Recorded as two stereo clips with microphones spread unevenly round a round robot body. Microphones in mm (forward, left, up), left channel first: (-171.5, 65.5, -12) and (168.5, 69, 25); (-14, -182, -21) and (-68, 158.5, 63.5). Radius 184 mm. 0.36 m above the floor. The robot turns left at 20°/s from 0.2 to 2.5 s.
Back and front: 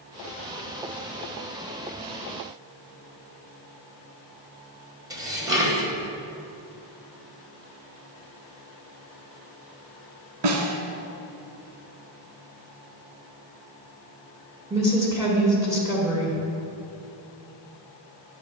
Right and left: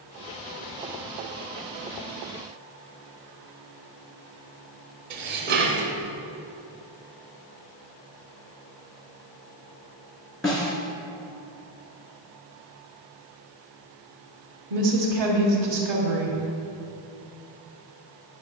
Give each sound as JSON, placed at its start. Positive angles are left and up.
{"t": 5.1, "sound": "dishes clattering", "azimuth_deg": 85, "distance_m": 1.2}
{"t": 10.4, "sound": "a snare drum", "azimuth_deg": 10, "distance_m": 1.1}
{"t": 14.7, "sound": "a woman speaking", "azimuth_deg": 85, "distance_m": 1.6}